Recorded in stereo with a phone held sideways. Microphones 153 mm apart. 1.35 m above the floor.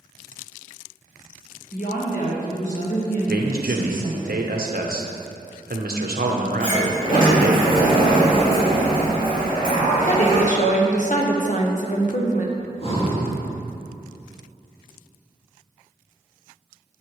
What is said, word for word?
James Jimmy, A S S, and Mister Solomon Rather. Studies are showing decided signs of improvement.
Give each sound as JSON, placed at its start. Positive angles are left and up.
{"t": 1.7, "sound": "a woman speaking", "side_deg": 60, "distance_m": 1.7}
{"t": 3.3, "sound": "a man speaking", "side_deg": -75, "distance_m": 0.9}
{"t": 6.6, "sound": "a sliding door", "side_deg": 65, "distance_m": 2.5}
{"t": 10.0, "sound": "a woman speaking", "side_deg": 55, "distance_m": 1.0}
{"t": 12.6, "sound": "breathing", "side_deg": 40, "distance_m": 2.0}